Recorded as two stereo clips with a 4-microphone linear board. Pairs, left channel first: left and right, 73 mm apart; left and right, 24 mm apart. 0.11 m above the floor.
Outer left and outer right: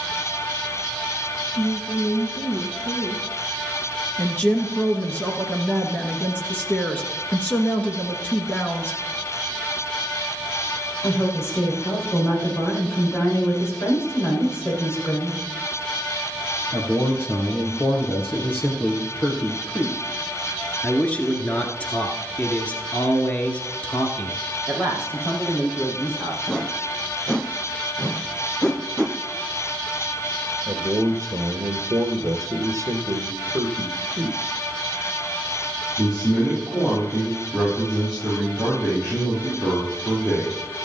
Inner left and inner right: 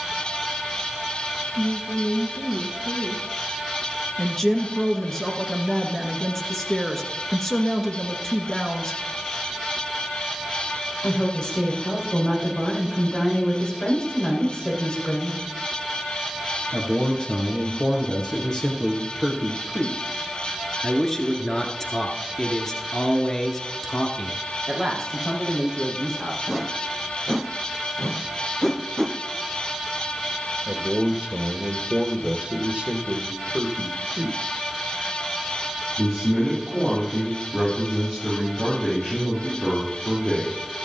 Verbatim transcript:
Mm, I mean, ooh, ooh. And Jim hurled himself like a madman against the stairs and surmounted them with two bounds. "I hope his state of health will not debar him from dining with his friends tonight," said Miss Gray. Our board Tommy informed us it was simply Turkey Creek. I wish he would not talk. It is always talking. At last, he tumbled in Mayfield B's house. A board sign informed us it was simply Turkey Creek. This minute quantity represents the retardation of the Earth per day.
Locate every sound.
1.6 s a woman speaking: 50° left (ahead or behind), 3 m
4.2 s a woman speaking: 20° left (ahead or behind), 1.6 m
11.0 s a woman speaking: 35° left (ahead or behind), 6.5 m
16.7 s a man speaking: 30° left (ahead or behind), 2.5 m
20.8 s a man speaking: 20° left (ahead or behind), 1.3 m
24.7 s a man speaking: 25° left (ahead or behind), 4 m
26.5 s a whoosh: 10° left (ahead or behind), 1.2 m
30.7 s a man speaking: 50° right (ahead or behind), 1.7 m
36.0 s a man speaking: 5° left (ahead or behind), 6.5 m